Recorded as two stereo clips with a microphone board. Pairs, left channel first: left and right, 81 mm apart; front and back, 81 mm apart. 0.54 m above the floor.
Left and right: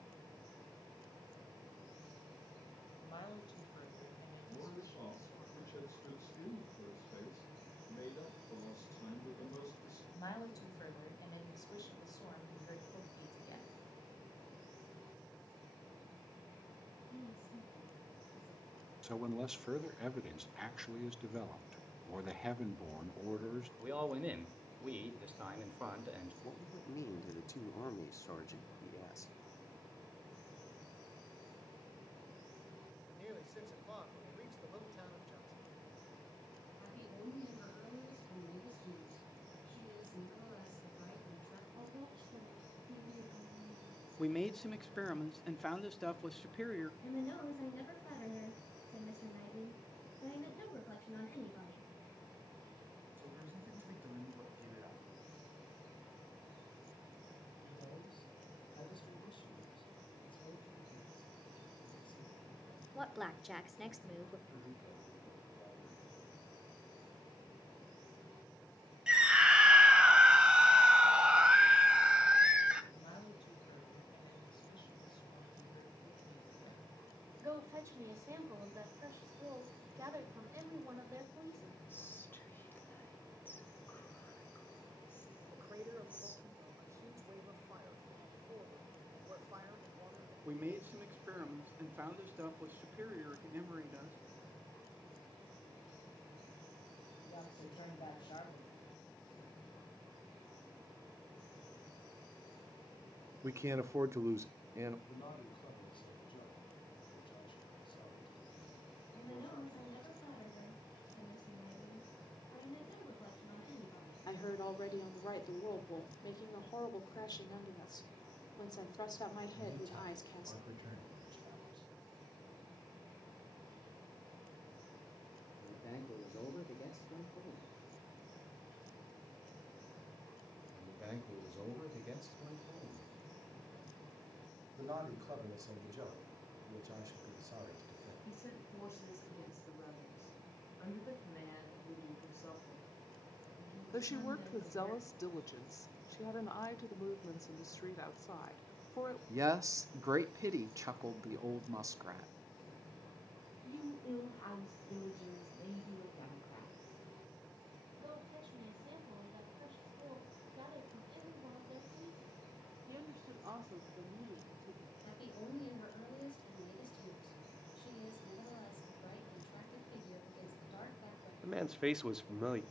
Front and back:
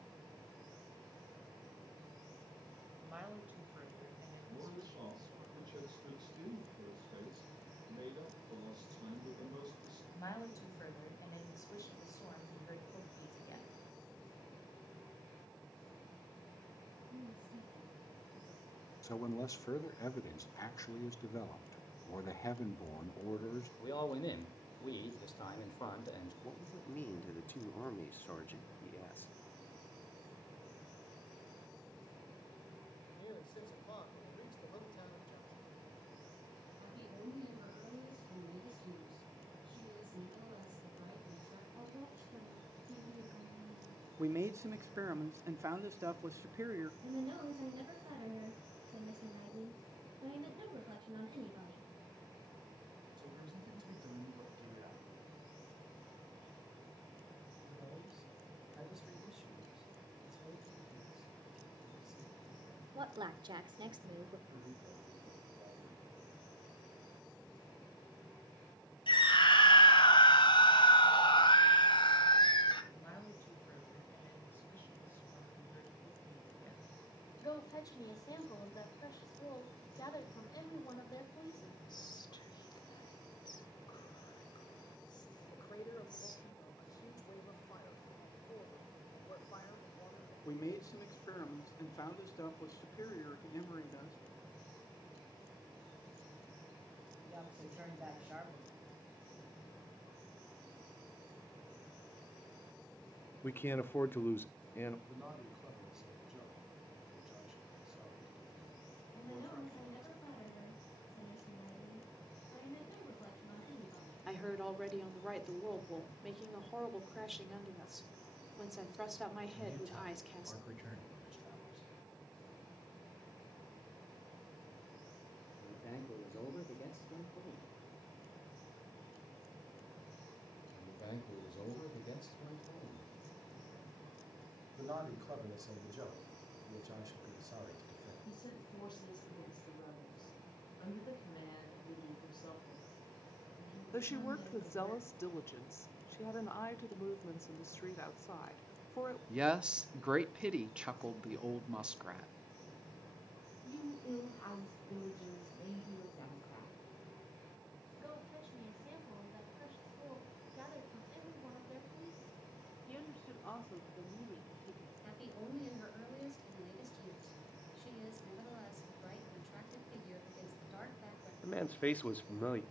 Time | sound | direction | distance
3.0 | a woman speaking | 100° left | 2.5 m
4.5 | a man speaking | 145° left | 8.5 m
10.1 | a woman speaking | 50° left | 3.5 m
17.1 | a woman speaking | 150° left | 9 m
19.0 | a man speaking | 10° right | 1.0 m
23.8 | a man speaking | 20° right | 1.6 m
26.4 | a man speaking | 60° left | 0.8 m
33.1 | a man speaking | straight ahead | 1.9 m
36.8 | a woman speaking | 160° left | 5.5 m
41.8 | a woman speaking | 120° right | 4.5 m
44.2 | a man speaking | 175° left | 0.8 m
47.0 | a woman speaking | 145° left | 8.5 m
53.2 | a man speaking | 155° right | 3.5 m
57.6 | a man speaking | 95° left | 3.5 m
63.0 | a woman speaking | straight behind | 1.2 m
64.5 | a man speaking | 145° left | 2.5 m
69.1 | a scream | 10° right | 2.5 m
72.9 | a woman speaking | 65° left | 6.5 m
77.4 | a woman speaking | 30° right | 3 m
81.9 | whispering | 25° left | 2.0 m
85.4 | a woman speaking | 40° right | 1.9 m
90.5 | a man speaking | 30° right | 1.6 m
97.2 | a woman speaking | 105° left | 3 m
103.4 | a man speaking | 50° right | 0.8 m
105.1 | a man speaking | 100° left | 3.5 m
109.1 | a woman speaking | 55° left | 5.5 m
114.3 | a woman speaking | 95° left | 1.7 m
119.5 | a man speaking | 100° right | 2.5 m
125.6 | a man speaking | 50° left | 1.8 m
130.7 | a man speaking | 5° right | 3 m
134.8 | a man speaking | 135° right | 3 m
138.2 | a woman speaking | 30° left | 5.5 m
143.9 | a woman speaking | 50° left | 1.0 m
149.3 | a woman speaking | 110° right | 0.8 m
153.6 | a woman speaking | 55° left | 3 m
158.0 | a woman speaking | 105° right | 3 m
162.9 | a woman speaking | 65° right | 1.0 m
165.0 | a woman speaking | 90° left | 3.5 m
171.4 | a man speaking | 25° right | 0.6 m